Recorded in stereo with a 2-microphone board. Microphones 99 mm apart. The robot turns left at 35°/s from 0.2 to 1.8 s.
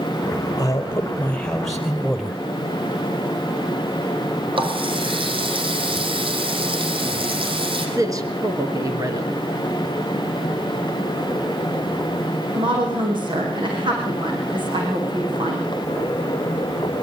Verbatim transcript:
I'll put my house in order. This provoking rhythm. Model home, sir, and a happy one, as I hope you find.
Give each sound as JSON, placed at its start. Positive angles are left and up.
{"t": 0.6, "sound": "a man speaking", "azimuth_deg": 40, "distance_m": 3.5}
{"t": 4.5, "sound": "a running tap", "side_deg": -65, "distance_m": 4.0}
{"t": 8.0, "sound": "a man speaking", "side_deg": -35, "distance_m": 2.5}
{"t": 12.5, "sound": "a woman speaking", "side_deg": -55, "distance_m": 8.5}